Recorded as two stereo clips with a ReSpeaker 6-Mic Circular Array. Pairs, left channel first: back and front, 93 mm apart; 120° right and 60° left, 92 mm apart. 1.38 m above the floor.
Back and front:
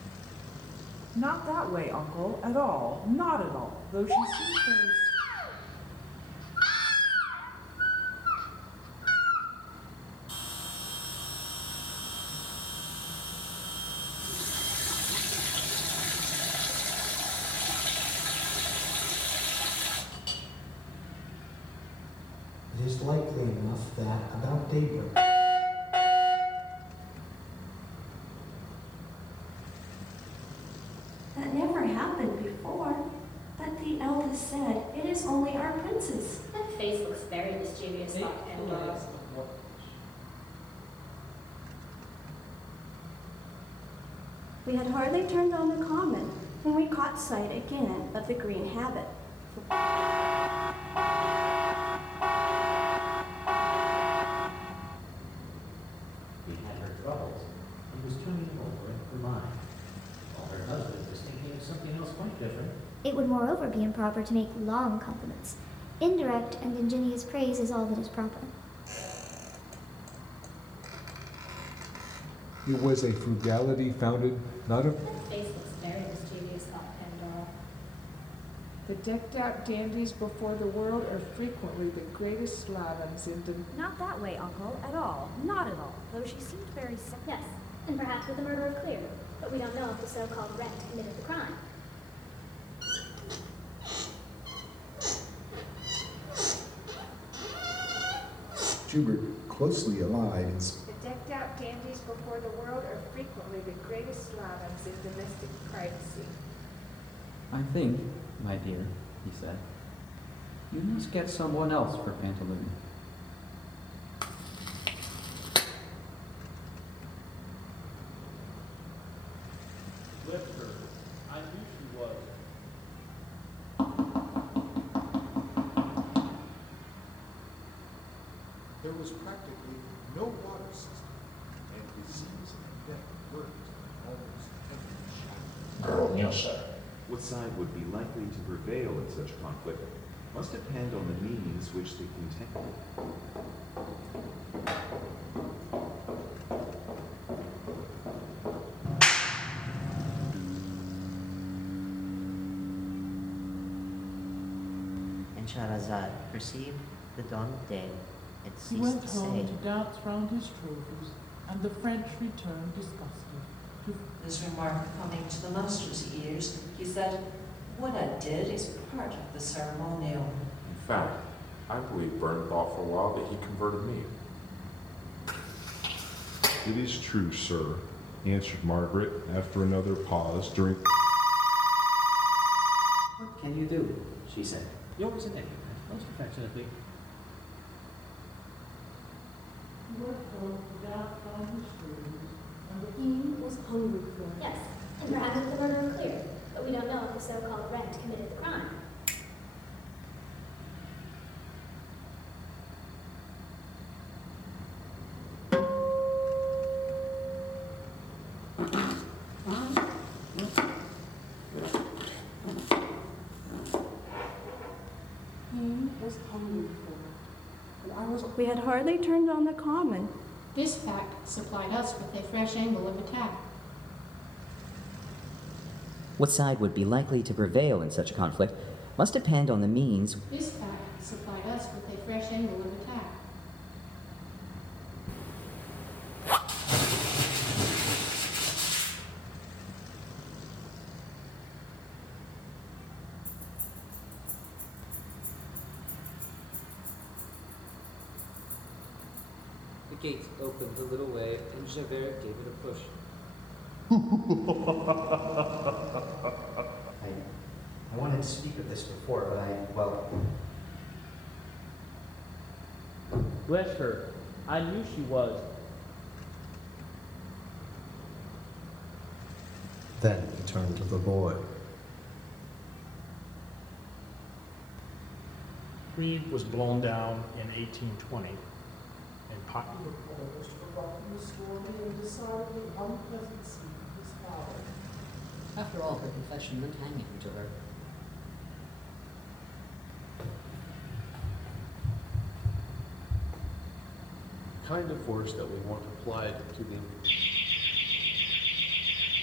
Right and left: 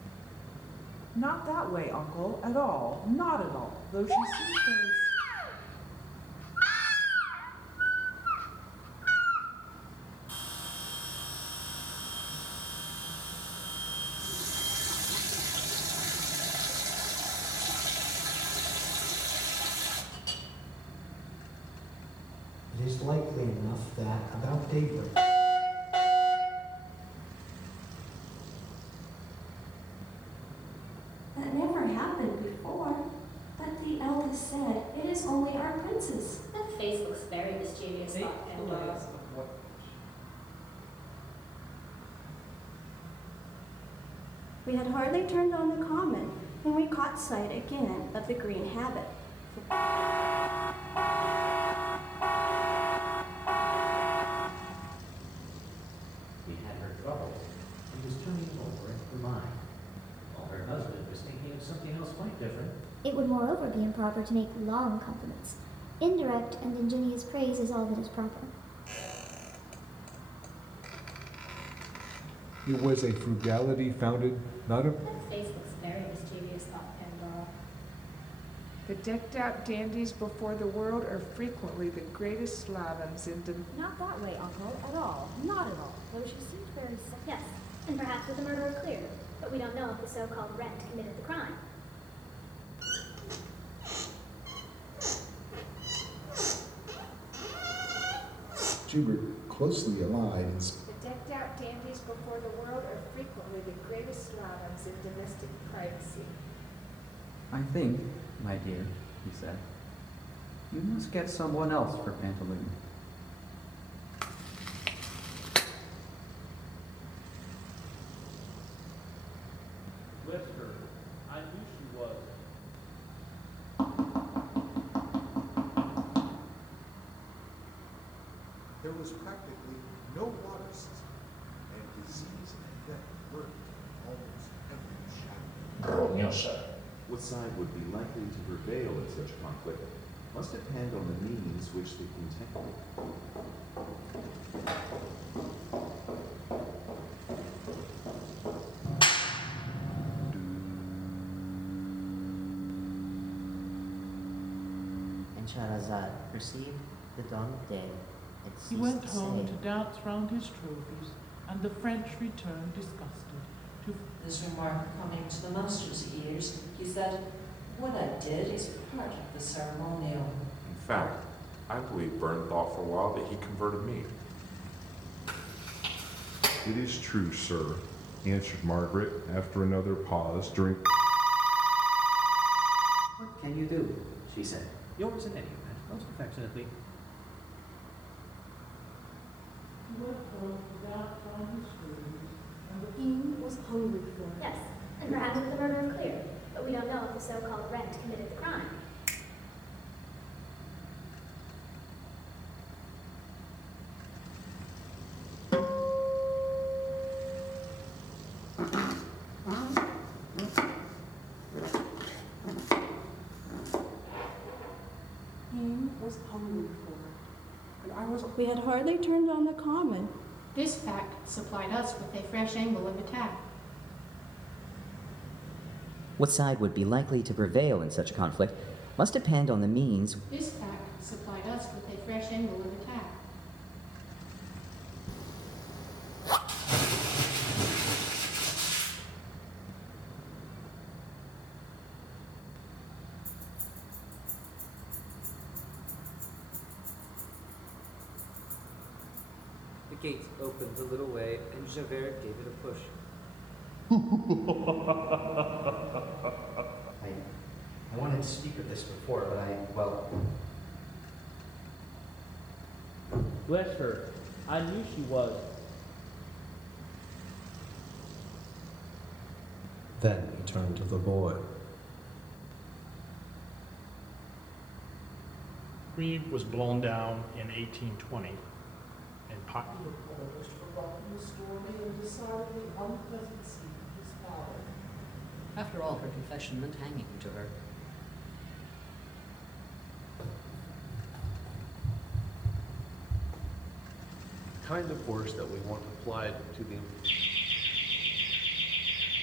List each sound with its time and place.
1.1 s a woman speaking: 65° right, 1.5 m
4.1 s a baby crying: 175° left, 1.0 m
10.3 s a bell: 170° left, 2 m
14.2 s a running tap: 110° left, 1.8 m
20.1 s a clink: 165° right, 4.5 m
22.7 s a man speaking: 150° right, 5.5 m
25.2 s a fire alarm: 110° right, 7 m
31.4 s a woman speaking: 80° right, 7 m
36.5 s a woman speaking: 105° right, 6.5 m
38.1 s a woman speaking: 175° left, 5.5 m
44.7 s a woman speaking: 60° right, 1.7 m
49.7 s a buzzer: 65° right, 0.5 m
56.5 s a man speaking: 155° right, 3.5 m
63.0 s a woman speaking: 90° left, 0.9 m
68.9 s a squeak: 45° right, 1.4 m
72.7 s a man speaking: 130° left, 0.9 m
75.0 s a woman speaking: 160° right, 4.5 m
78.9 s a woman speaking: 155° left, 1.3 m
83.7 s a woman speaking: 90° left, 1.1 m
87.3 s a woman speaking: 130° left, 3.5 m
92.8 s a squeak: 10° left, 1.3 m
98.9 s a man speaking: 60° left, 1.8 m
100.8 s a woman speaking: 105° right, 3 m
107.5 s a man speaking: 175° right, 1.8 m
114.2 s chewing: 160° left, 0.9 m
120.2 s a man speaking: 160° right, 2 m
123.8 s tapping: 160° right, 2.5 m
128.8 s a man speaking: 170° right, 2.5 m
135.8 s a man speaking: 170° right, 1.8 m
137.1 s a man speaking: 75° right, 2.5 m
142.6 s running footsteps: 85° right, 6 m; by 148.6 s 115° right, 8 m
148.8 s a clap: 100° right, 0.7 m
150.3 s singing: 55° right, 0.8 m
155.3 s a man speaking: 100° left, 1.5 m
158.7 s a woman speaking: 40° right, 1.7 m
164.2 s a woman speaking: 95° right, 7.5 m
170.7 s a man speaking: 155° left, 2 m
175.3 s chewing: 140° right, 8.5 m
176.7 s a man speaking: straight behind, 0.8 m
180.8 s a phone ringing: 5° right, 0.6 m
183.2 s a man speaking: 165° right, 3.5 m
185.0 s a man speaking: 20° right, 1.0 m
189.9 s a woman speaking: 80° right, 8.5 m
193.0 s a woman speaking: 150° left, 5 m
194.4 s a woman speaking: 175° right, 6 m
199.1 s a finger snap: straight ahead, 0.9 m
205.5 s a guitar: 85° right, 1.5 m
208.6 s chopping: 170° right, 1.3 m
214.0 s a squeak: 125° right, 2 m
215.5 s a woman speaking: 165° left, 7.5 m
218.4 s a woman speaking: 70° left, 0.7 m
220.6 s a woman speaking: 170° left, 2.5 m
226.2 s a man speaking: 25° left, 0.6 m
230.3 s a woman speaking: 145° right, 7.5 m
235.1 s a zipper: 120° right, 0.6 m
236.5 s crumpling: 155° right, 3.5 m
243.2 s keys jangling: 115° right, 4 m
249.9 s a man speaking: 5° right, 1.1 m
253.9 s laughter: 35° left, 0.7 m
257.0 s a man speaking: 150° right, 6.5 m
260.1 s a thud: 175° right, 2.5 m
263.5 s a man speaking: 135° right, 1.0 m
270.0 s a man speaking: 45° left, 1.4 m
276.0 s a man speaking: 135° left, 1.5 m
279.7 s a woman speaking: 145° right, 7 m
285.6 s a man speaking: 30° right, 1.5 m
290.2 s running footsteps: 85° right, 5 m; by 293.6 s 75° right, 3 m
294.5 s a man speaking: 165° left, 1.4 m
297.0 s laughter: 140° right, 3.5 m